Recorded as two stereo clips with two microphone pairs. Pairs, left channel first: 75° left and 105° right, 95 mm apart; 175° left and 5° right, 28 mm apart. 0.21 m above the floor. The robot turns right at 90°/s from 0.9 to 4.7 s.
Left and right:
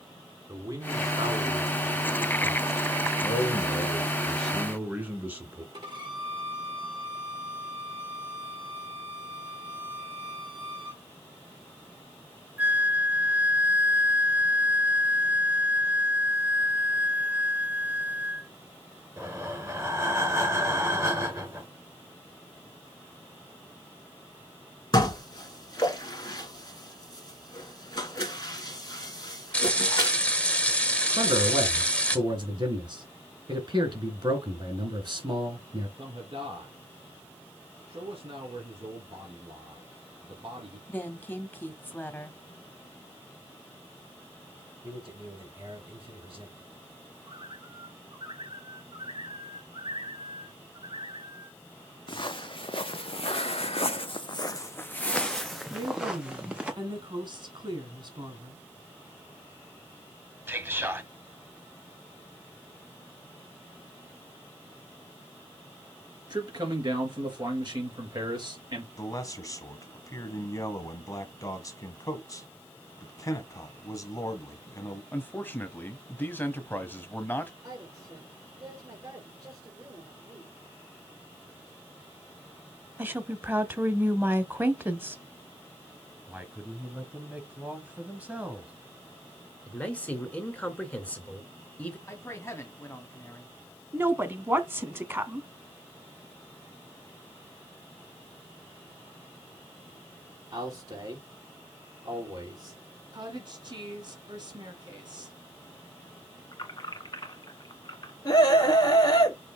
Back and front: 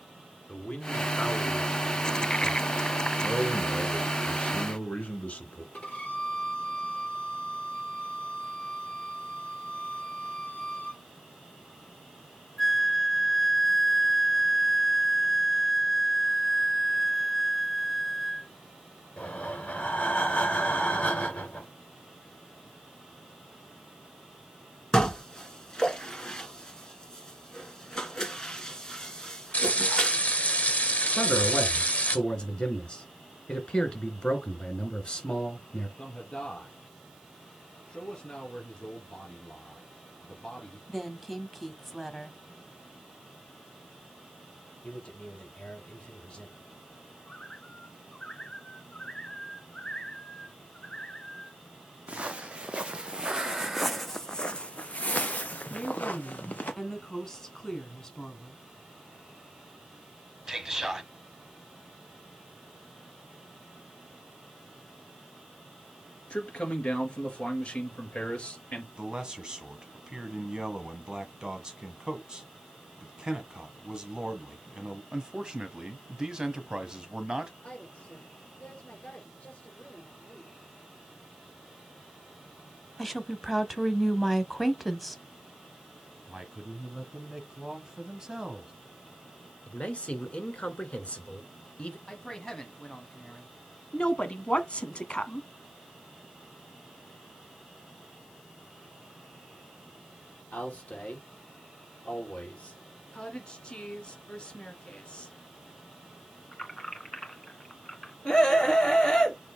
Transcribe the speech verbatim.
The wind howls. Oh no, I see no reason to support. Further away, towards the dimness, it appeared to be broken by a number of small, near... Some had died. Show us now where his old body lies. The body... Then came Keith's letter. He looked at me with an air of infinite resentment. And the coast's clear, Miss Barbara. Take the shot. Trip coming down from the flying machine from Paris, and the lesser sort appeared in yellow and black dogskin coats. But Kennicott was lordly and a... Unfortunately, these enterprises were not... I I shall be proud to renew my acquaintance. Why couldn't you let them make laws for themselves? It may seem incomprehensible, even... I pray heaven, went on Canary. Nobody wants him to come. I'll stay. Always. Cottage cheese or smear case?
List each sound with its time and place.
0.5 s a man speaking: 150° right, 3 m; by 2.9 s 30° left, 3 m
3.2 s a man speaking: 50° left, 3 m; by 5.6 s 175° right, 3 m
5.7 s a violin: 145° right, 4.5 m
12.6 s a flute: 130° right, 0.9 m
19.2 s breathing: 165° right, 3.5 m
24.9 s dishes clattering: 115° left, 1.7 m
29.5 s frying: 150° left, 2 m
31.2 s a man speaking: 140° right, 3 m
36.0 s a man speaking: 125° right, 3 m
40.9 s a woman speaking: 95° left, 1.3 m
44.8 s a man speaking: 130° right, 4.5 m
47.2 s a bird: 135° right, 3 m
52.1 s footsteps: 35° left, 1.6 m; by 56.7 s 175° left, 1.8 m
55.7 s a woman speaking: 125° right, 2.5 m
60.5 s a man speaking: 65° right, 1.1 m
66.3 s a man speaking: 145° right, 3.5 m
69.0 s a man speaking: 40° left, 1.4 m
75.1 s a man speaking: 30° left, 1.2 m
77.6 s a woman speaking: 160° right, 3.5 m
83.0 s a woman speaking: 105° right, 1.0 m
86.3 s a man speaking: 55° right, 1.1 m
89.7 s a man speaking: 145° left, 2 m
92.1 s a man speaking: 120° left, 1.5 m
93.9 s a woman speaking: 165° right, 1.4 m
100.5 s a man speaking: 150° right, 4.5 m
103.1 s a woman speaking: 140° right, 2.5 m
106.5 s keys jangling: 105° left, 1.5 m
108.2 s a scream: 110° left, 2 m